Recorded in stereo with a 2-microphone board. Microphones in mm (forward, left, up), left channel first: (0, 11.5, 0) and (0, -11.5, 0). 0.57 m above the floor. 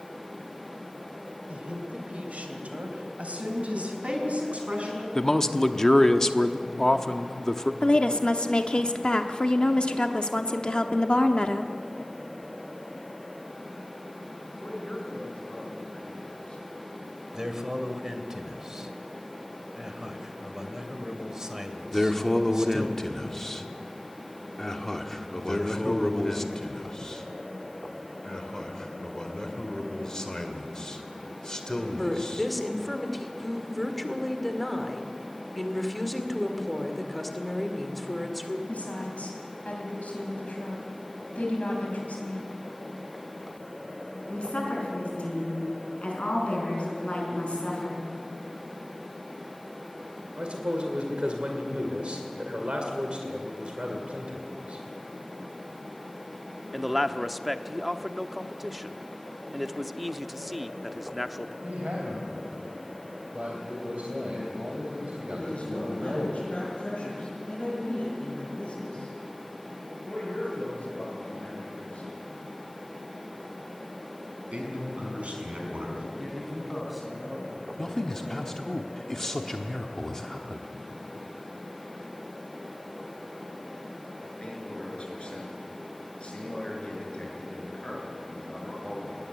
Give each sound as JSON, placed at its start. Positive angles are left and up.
{"t": 1.5, "sound": "a woman speaking", "side_deg": -65, "distance_m": 2.0}
{"t": 5.2, "sound": "a man speaking", "side_deg": 25, "distance_m": 0.9}
{"t": 7.8, "sound": "a woman speaking", "side_deg": 45, "distance_m": 0.9}
{"t": 14.6, "sound": "a man speaking", "side_deg": 45, "distance_m": 5.5}
{"t": 17.3, "sound": "a man speaking", "side_deg": -25, "distance_m": 1.9}
{"t": 21.9, "sound": "a man speaking", "side_deg": 20, "distance_m": 1.5}
{"t": 25.4, "sound": "a man speaking", "side_deg": 30, "distance_m": 2.5}
{"t": 32.0, "sound": "a woman speaking", "side_deg": 5, "distance_m": 2.0}
{"t": 38.7, "sound": "a woman speaking", "side_deg": 75, "distance_m": 3.5}
{"t": 44.3, "sound": "a woman speaking", "side_deg": 60, "distance_m": 6.5}
{"t": 50.4, "sound": "a man speaking", "side_deg": -55, "distance_m": 2.0}
{"t": 56.7, "sound": "a man speaking", "side_deg": -10, "distance_m": 0.8}
{"t": 61.6, "sound": "a man speaking", "side_deg": -70, "distance_m": 3.0}
{"t": 65.4, "sound": "a woman speaking", "side_deg": 55, "distance_m": 7.0}
{"t": 70.0, "sound": "a man speaking", "side_deg": 70, "distance_m": 8.5}
{"t": 74.5, "sound": "a man speaking", "side_deg": -65, "distance_m": 5.5}
{"t": 76.2, "sound": "a man speaking", "side_deg": 5, "distance_m": 3.5}
{"t": 77.8, "sound": "a man speaking", "side_deg": 20, "distance_m": 1.0}
{"t": 84.2, "sound": "a man speaking", "side_deg": 50, "distance_m": 7.0}